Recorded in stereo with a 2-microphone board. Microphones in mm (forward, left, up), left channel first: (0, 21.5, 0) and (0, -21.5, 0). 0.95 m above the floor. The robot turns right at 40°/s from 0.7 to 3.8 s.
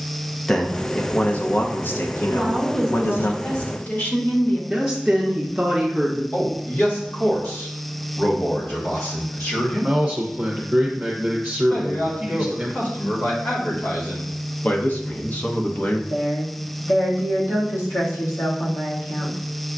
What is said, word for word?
Then, if one is a walking stick, you know, How was one the does not. Romanesque expedition in Vienna? Just then he thought he heard Oh, yes, of course, Robor Javasin assured I him. also planned a great magnetic survey Then we ought of to go Edie's for the temple. customer by advertising. By this means, some of the blame There, there, dear, don't distress yourself on my account.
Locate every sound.
0.5 s a man speaking: 10° left, 0.6 m; by 3.3 s 110° left, 0.6 m
2.3 s a woman speaking: 10° right, 1.3 m; by 4.6 s 50° left, 1.3 m
4.7 s a woman speaking: centre (ahead or behind), 0.8 m
6.3 s a man speaking: 55° left (ahead or behind), 1.5 m
9.8 s a man speaking: 25° right (ahead or behind), 0.6 m
11.7 s a man speaking: 50° left (ahead or behind), 1.3 m
14.6 s a man speaking: 40° left (ahead or behind), 0.7 m
16.1 s a woman speaking: 80° left, 1.5 m